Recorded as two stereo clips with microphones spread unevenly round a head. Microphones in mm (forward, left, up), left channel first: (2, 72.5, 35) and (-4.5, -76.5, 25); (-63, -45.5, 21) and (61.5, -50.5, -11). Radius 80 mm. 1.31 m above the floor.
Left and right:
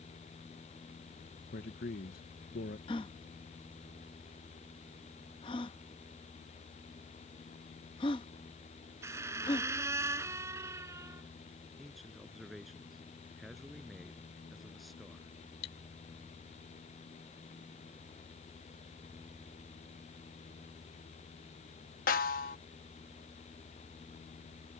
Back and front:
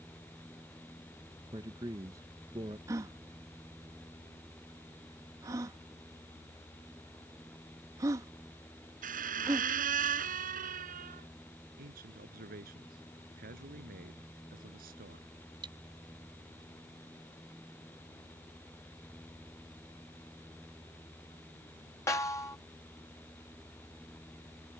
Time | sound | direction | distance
1.5 | a man speaking | 65° left | ?
2.9 | a gasp | 75° left | ?
9.0 | a squeak | 20° right | ?
11.8 | a man speaking | 5° right | ?
15.6 | cutlery clinking | 65° left | ?
22.1 | a snare drum | 115° left | ?